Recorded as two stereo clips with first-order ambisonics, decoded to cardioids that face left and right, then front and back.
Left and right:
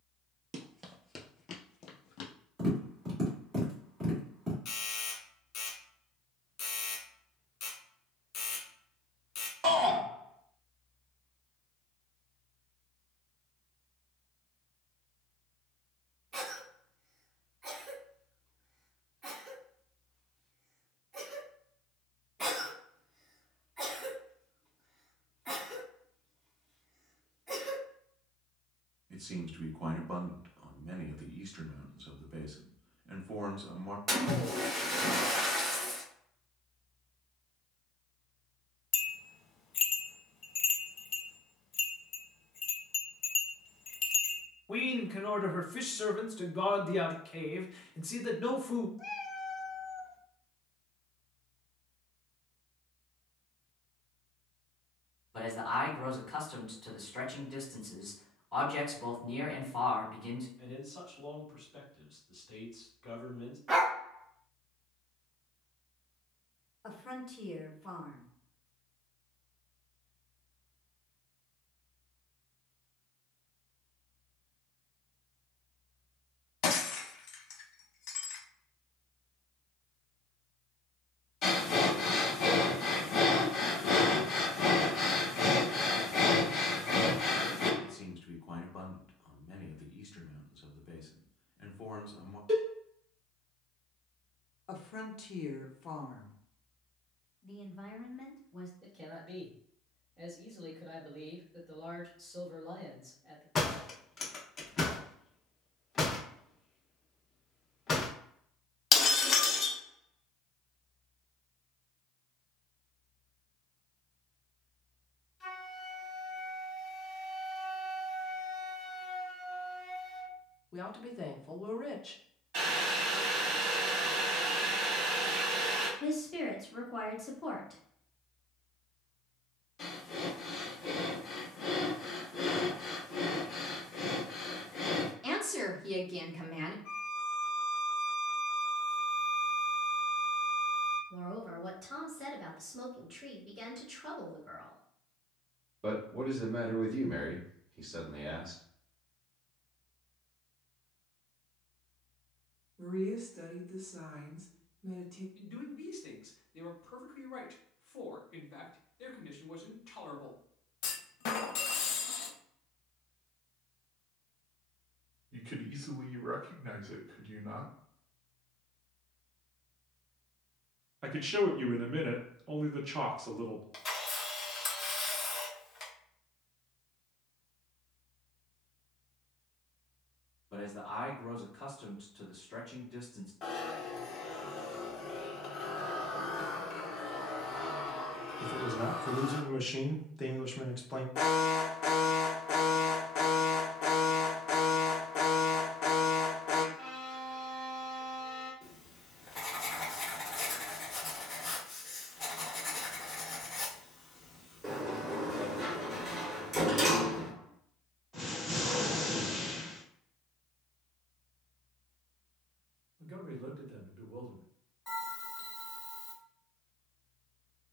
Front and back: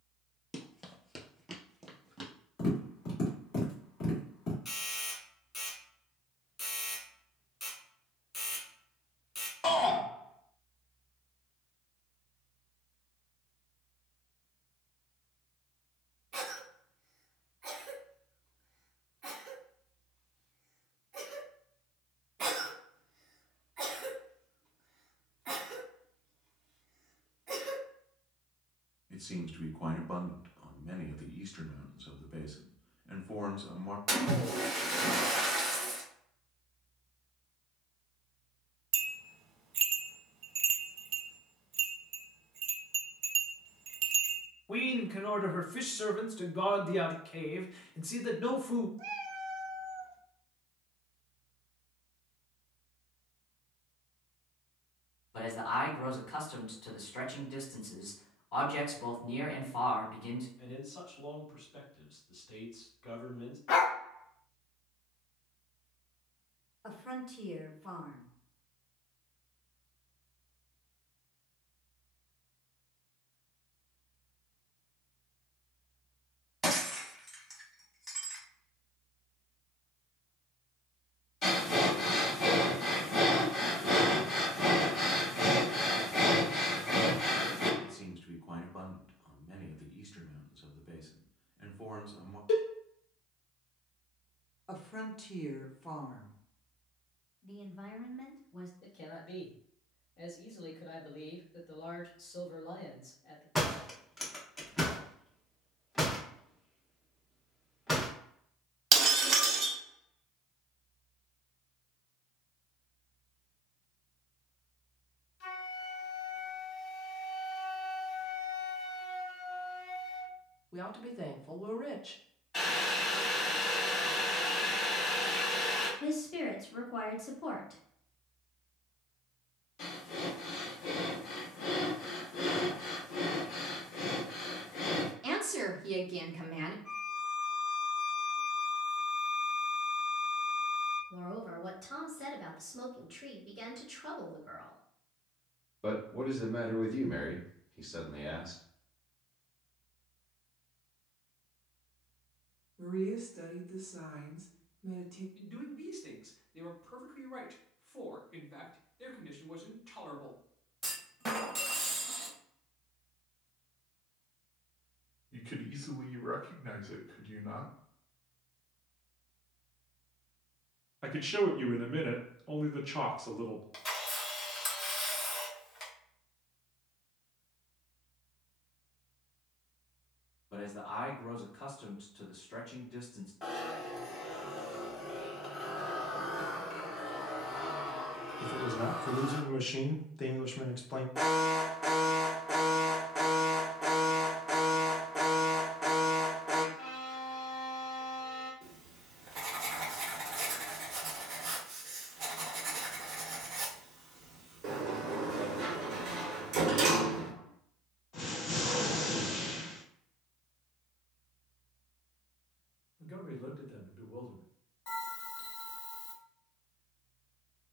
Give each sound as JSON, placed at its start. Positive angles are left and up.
{"t": 0.5, "sound": "running footsteps", "azimuth_deg": -75, "distance_m": 0.6}
{"t": 2.6, "sound": "tapping", "azimuth_deg": -25, "distance_m": 1.6}
{"t": 4.7, "sound": "a doorbell", "azimuth_deg": 80, "distance_m": 1.6}
{"t": 9.6, "sound": "a shout", "azimuth_deg": -65, "distance_m": 0.8}
{"t": 16.3, "sound": "a cough", "azimuth_deg": -145, "distance_m": 0.8}
{"t": 22.4, "sound": "a cough", "azimuth_deg": -160, "distance_m": 0.7}
{"t": 29.1, "sound": "a man speaking", "azimuth_deg": -80, "distance_m": 0.7}
{"t": 34.1, "sound": "a splash", "azimuth_deg": -145, "distance_m": 1.1}
{"t": 38.9, "sound": "a bell", "azimuth_deg": 145, "distance_m": 0.6}
{"t": 44.7, "sound": "a man speaking", "azimuth_deg": 45, "distance_m": 0.6}
{"t": 49.0, "sound": "a cat meowing", "azimuth_deg": -175, "distance_m": 0.6}
{"t": 55.3, "sound": "a man speaking", "azimuth_deg": -5, "distance_m": 1.5}
{"t": 60.6, "sound": "a man speaking", "azimuth_deg": 5, "distance_m": 1.7}
{"t": 63.7, "sound": "a dog barking", "azimuth_deg": -25, "distance_m": 0.5}
{"t": 66.8, "sound": "a woman speaking", "azimuth_deg": 60, "distance_m": 1.3}
{"t": 76.6, "sound": "breaking glass", "azimuth_deg": 100, "distance_m": 0.8}
{"t": 81.4, "sound": "breathing", "azimuth_deg": 45, "distance_m": 1.3}
{"t": 87.8, "sound": "a man speaking", "azimuth_deg": 70, "distance_m": 0.8}
{"t": 92.5, "sound": "a cowbell", "azimuth_deg": -10, "distance_m": 1.4}
{"t": 94.7, "sound": "a woman speaking", "azimuth_deg": 80, "distance_m": 0.7}
{"t": 97.4, "sound": "a woman speaking", "azimuth_deg": 40, "distance_m": 0.7}
{"t": 98.8, "sound": "a man speaking", "azimuth_deg": -20, "distance_m": 1.2}
{"t": 103.5, "sound": "a door slam", "azimuth_deg": 70, "distance_m": 0.5}
{"t": 108.9, "sound": "breaking glass", "azimuth_deg": 140, "distance_m": 0.6}
{"t": 115.4, "sound": "a flute", "azimuth_deg": 5, "distance_m": 0.8}
{"t": 120.7, "sound": "a woman speaking", "azimuth_deg": 70, "distance_m": 0.6}
{"t": 122.5, "sound": "boiling", "azimuth_deg": -75, "distance_m": 1.2}
{"t": 126.0, "sound": "a woman speaking", "azimuth_deg": 20, "distance_m": 0.8}
{"t": 129.8, "sound": "breathing", "azimuth_deg": 25, "distance_m": 0.7}
{"t": 135.2, "sound": "a woman speaking", "azimuth_deg": -155, "distance_m": 0.7}
{"t": 136.8, "sound": "a violin", "azimuth_deg": 95, "distance_m": 0.6}
{"t": 141.1, "sound": "a woman speaking", "azimuth_deg": -100, "distance_m": 1.3}
{"t": 145.8, "sound": "a man speaking", "azimuth_deg": -85, "distance_m": 1.2}
{"t": 152.8, "sound": "a woman speaking", "azimuth_deg": -160, "distance_m": 1.2}
{"t": 155.3, "sound": "a man speaking", "azimuth_deg": 95, "distance_m": 0.9}
{"t": 160.8, "sound": "a clunk", "azimuth_deg": 100, "distance_m": 0.7}
{"t": 165.3, "sound": "a man speaking", "azimuth_deg": -95, "distance_m": 1.5}
{"t": 171.0, "sound": "a man speaking", "azimuth_deg": -105, "distance_m": 0.6}
{"t": 173.7, "sound": "a camera shutter", "azimuth_deg": 40, "distance_m": 0.9}
{"t": 180.5, "sound": "a man speaking", "azimuth_deg": 20, "distance_m": 1.1}
{"t": 183.4, "sound": "a zipper", "azimuth_deg": 70, "distance_m": 0.8}
{"t": 188.4, "sound": "a man speaking", "azimuth_deg": 25, "distance_m": 0.7}
{"t": 191.2, "sound": "an alarm", "azimuth_deg": 90, "distance_m": 0.6}
{"t": 196.8, "sound": "a violin", "azimuth_deg": 20, "distance_m": 1.6}
{"t": 198.6, "sound": "writing", "azimuth_deg": 160, "distance_m": 0.7}
{"t": 204.6, "sound": "a sliding door", "azimuth_deg": -155, "distance_m": 0.9}
{"t": 208.1, "sound": "an explosion", "azimuth_deg": -15, "distance_m": 1.4}
{"t": 213.0, "sound": "a man speaking", "azimuth_deg": -60, "distance_m": 1.1}
{"t": 214.9, "sound": "a bell", "azimuth_deg": 10, "distance_m": 1.4}